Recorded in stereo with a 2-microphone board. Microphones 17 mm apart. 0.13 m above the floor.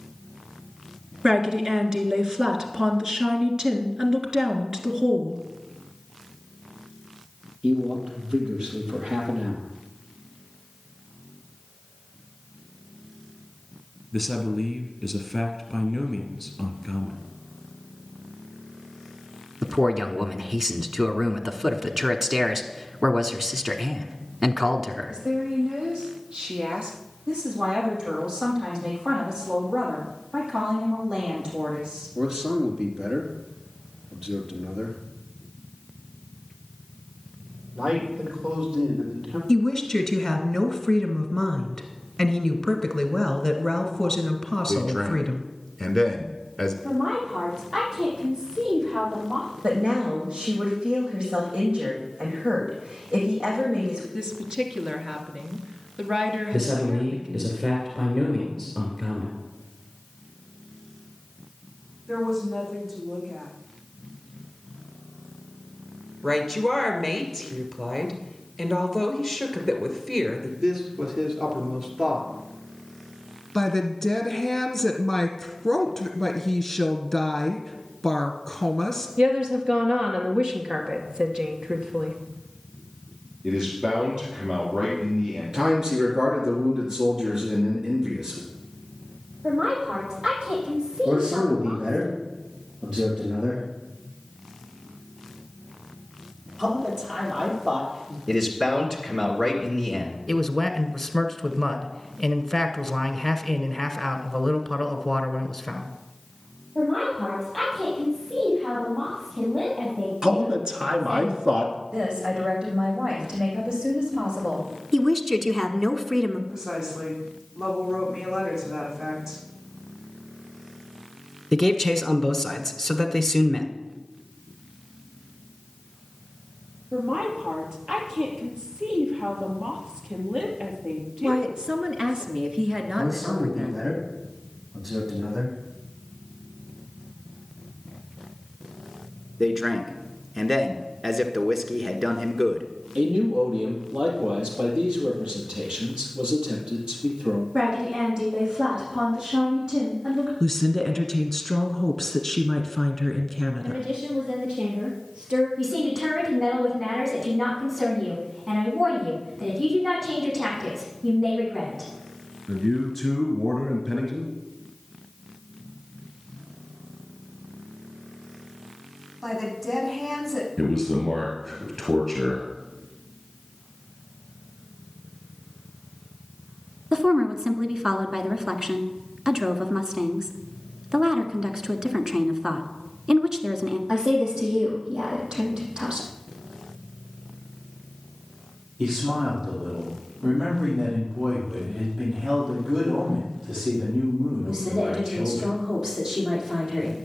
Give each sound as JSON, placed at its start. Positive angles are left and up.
{"t": 1.2, "sound": "a woman speaking", "side_deg": -45, "distance_m": 1.7}
{"t": 7.6, "sound": "a man speaking", "side_deg": -70, "distance_m": 3.5}
{"t": 14.1, "sound": "a man speaking", "side_deg": 10, "distance_m": 2.0}
{"t": 19.6, "sound": "a man speaking", "side_deg": -15, "distance_m": 1.1}
{"t": 25.1, "sound": "a woman speaking", "side_deg": -70, "distance_m": 4.0}
{"t": 27.3, "sound": "a woman speaking", "side_deg": -45, "distance_m": 5.5}
{"t": 32.1, "sound": "a man speaking", "side_deg": -50, "distance_m": 2.5}
{"t": 37.8, "sound": "a man speaking", "side_deg": -70, "distance_m": 4.0}
{"t": 39.5, "sound": "a woman speaking", "side_deg": 15, "distance_m": 1.1}
{"t": 44.7, "sound": "a man speaking", "side_deg": 0, "distance_m": 1.1}
{"t": 46.8, "sound": "a woman speaking", "side_deg": -30, "distance_m": 6.0}
{"t": 49.6, "sound": "a woman speaking", "side_deg": -70, "distance_m": 5.0}
{"t": 54.1, "sound": "a woman speaking", "side_deg": -50, "distance_m": 1.8}
{"t": 56.5, "sound": "a man speaking", "side_deg": -10, "distance_m": 2.5}
{"t": 62.1, "sound": "a woman speaking", "side_deg": -5, "distance_m": 6.0}
{"t": 66.2, "sound": "a woman speaking", "side_deg": -5, "distance_m": 1.9}
{"t": 70.6, "sound": "a man speaking", "side_deg": -25, "distance_m": 2.5}
{"t": 73.5, "sound": "a woman speaking", "side_deg": 20, "distance_m": 1.6}
{"t": 79.2, "sound": "a woman speaking", "side_deg": -60, "distance_m": 2.0}
{"t": 83.4, "sound": "a man speaking", "side_deg": -40, "distance_m": 3.5}
{"t": 85.5, "sound": "a man speaking", "side_deg": -50, "distance_m": 2.5}
{"t": 89.4, "sound": "a woman speaking", "side_deg": -55, "distance_m": 5.5}
{"t": 91.0, "sound": "a man speaking", "side_deg": -60, "distance_m": 3.5}
{"t": 96.6, "sound": "a man speaking", "side_deg": -30, "distance_m": 4.0}
{"t": 98.3, "sound": "a man speaking", "side_deg": -20, "distance_m": 1.9}
{"t": 100.3, "sound": "a man speaking", "side_deg": 5, "distance_m": 1.2}
{"t": 106.8, "sound": "a woman speaking", "side_deg": 0, "distance_m": 4.5}
{"t": 110.2, "sound": "a man speaking", "side_deg": -45, "distance_m": 1.6}
{"t": 111.9, "sound": "a woman speaking", "side_deg": -55, "distance_m": 6.0}
{"t": 114.9, "sound": "a woman speaking", "side_deg": -10, "distance_m": 1.0}
{"t": 116.5, "sound": "a woman speaking", "side_deg": -25, "distance_m": 5.5}
{"t": 121.5, "sound": "a man speaking", "side_deg": -5, "distance_m": 1.1}
{"t": 126.9, "sound": "a woman speaking", "side_deg": -50, "distance_m": 3.0}
{"t": 131.2, "sound": "a woman speaking", "side_deg": -45, "distance_m": 1.5}
{"t": 133.0, "sound": "a man speaking", "side_deg": -5, "distance_m": 7.0}
{"t": 139.4, "sound": "a man speaking", "side_deg": -20, "distance_m": 1.4}
{"t": 142.9, "sound": "a man speaking", "side_deg": -60, "distance_m": 4.0}
{"t": 147.5, "sound": "a woman speaking", "side_deg": -35, "distance_m": 7.0}
{"t": 150.4, "sound": "a woman speaking", "side_deg": 20, "distance_m": 1.5}
{"t": 153.6, "sound": "a woman speaking", "side_deg": -55, "distance_m": 3.0}
{"t": 155.6, "sound": "a woman speaking", "side_deg": 0, "distance_m": 8.0}
{"t": 162.5, "sound": "a man speaking", "side_deg": 10, "distance_m": 1.6}
{"t": 169.2, "sound": "a woman speaking", "side_deg": -5, "distance_m": 6.0}
{"t": 170.6, "sound": "a man speaking", "side_deg": 10, "distance_m": 1.9}
{"t": 176.9, "sound": "a woman speaking", "side_deg": -35, "distance_m": 1.2}
{"t": 183.9, "sound": "a woman speaking", "side_deg": -45, "distance_m": 4.5}
{"t": 188.8, "sound": "a man speaking", "side_deg": -35, "distance_m": 5.5}
{"t": 194.5, "sound": "a woman speaking", "side_deg": -30, "distance_m": 4.5}